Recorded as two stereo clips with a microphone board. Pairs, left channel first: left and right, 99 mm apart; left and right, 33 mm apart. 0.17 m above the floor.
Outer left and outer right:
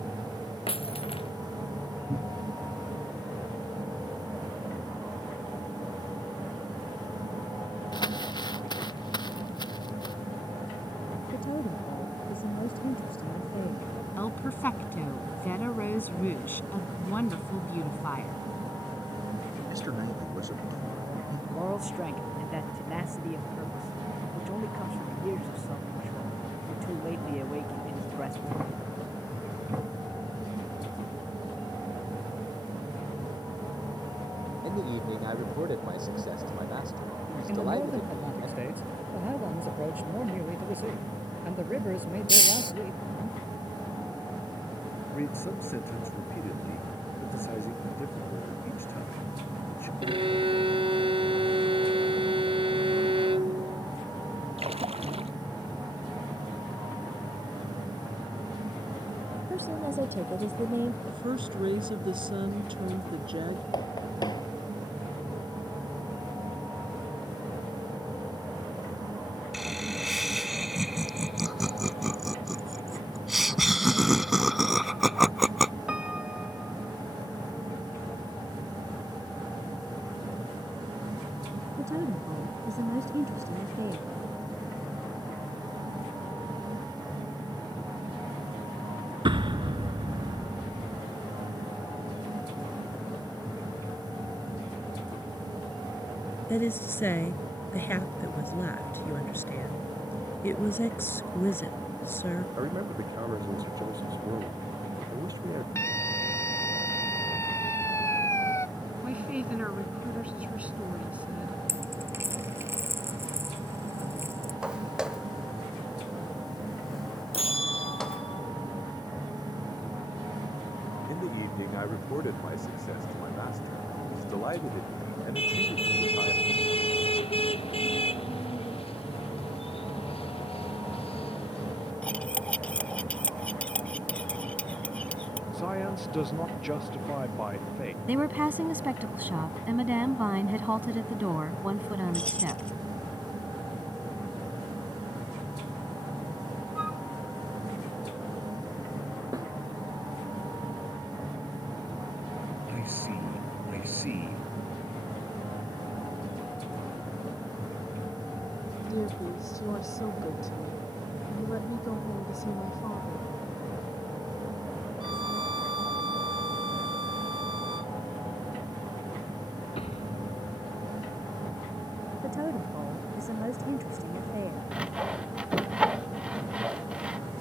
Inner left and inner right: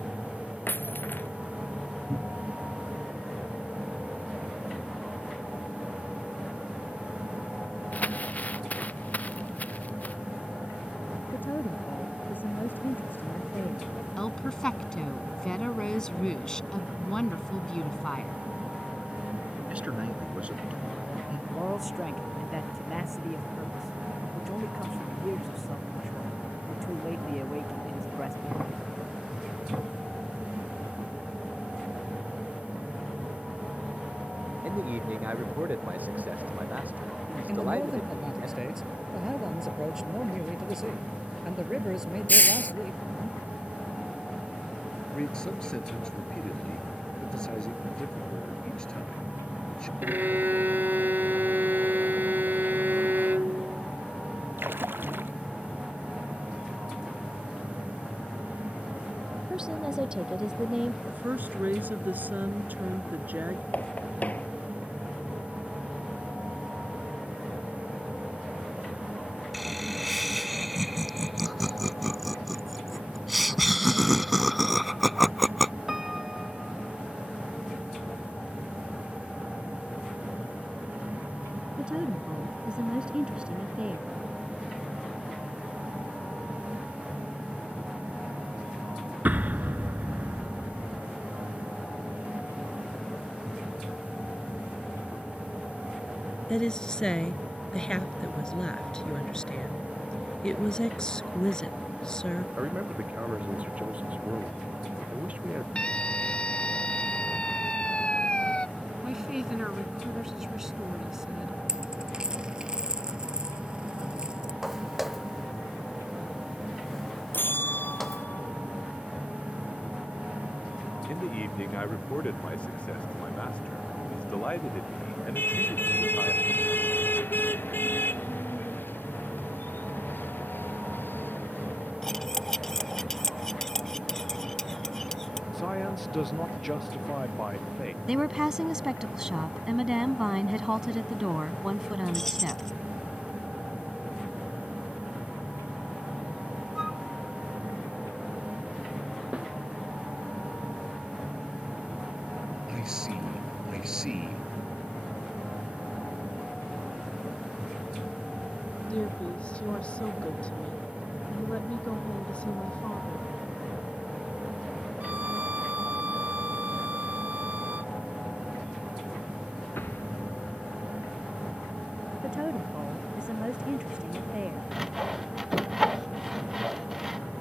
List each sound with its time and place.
0.7 s breaking glass: 70° left (ahead or behind)
2.1 s a cupboard door: 30° right (ahead or behind)
7.9 s crumpling: 50° left (ahead or behind)
11.3 s a woman speaking: 60° left (ahead or behind)
14.2 s a woman speaking: 20° left (ahead or behind)
19.7 s a man speaking: 40° right (ahead or behind)
21.5 s a man speaking: 5° right (ahead or behind)
28.4 s a crack: 15° right (ahead or behind)
34.6 s a man speaking: 50° right (ahead or behind)
37.5 s a man speaking: 15° right (ahead or behind)
42.3 s a hiss: 55° left (ahead or behind)
45.1 s a man speaking: 25° left (ahead or behind)
50.0 s a violin: 65° right (ahead or behind)
54.6 s a splash: 85° right
59.5 s a woman speaking: 25° right (ahead or behind)
61.1 s a woman speaking: 60° right (ahead or behind)
63.7 s knocking: 45° left (ahead or behind)
69.5 s laughter: centre (ahead or behind)
75.9 s a piano: 10° right (ahead or behind)
81.8 s a woman speaking: 30° right (ahead or behind)
89.2 s an explosion: 55° right (ahead or behind)
96.5 s a woman speaking: 25° left (ahead or behind)
102.6 s a man speaking: 40° right (ahead or behind)
105.8 s a scream: 30° left (ahead or behind)
109.0 s a woman speaking: 15° right (ahead or behind)
111.7 s a dropped coin: 25° right (ahead or behind)
114.6 s footsteps: 10° right (ahead or behind); by 118.2 s 10° left (ahead or behind)
117.3 s a bell: 75° left (ahead or behind)
121.1 s a man speaking: 35° left (ahead or behind)
125.3 s a car horn: 75° left (ahead or behind)
132.0 s cutlery clinking: 15° left (ahead or behind)
135.5 s a man speaking: centre (ahead or behind)
138.1 s a woman speaking: 20° right (ahead or behind)
142.1 s keys jangling: 10° left (ahead or behind)
146.8 s a flute: 10° right (ahead or behind)
149.3 s a snare drum: 40° right (ahead or behind)
152.7 s a man speaking: 20° right (ahead or behind)
158.9 s a woman speaking: 35° left (ahead or behind)
165.0 s a violin: 55° right (ahead or behind)
169.8 s an explosion: 90° left
172.2 s a woman speaking: 30° right (ahead or behind)
174.7 s sawing: 10° right (ahead or behind)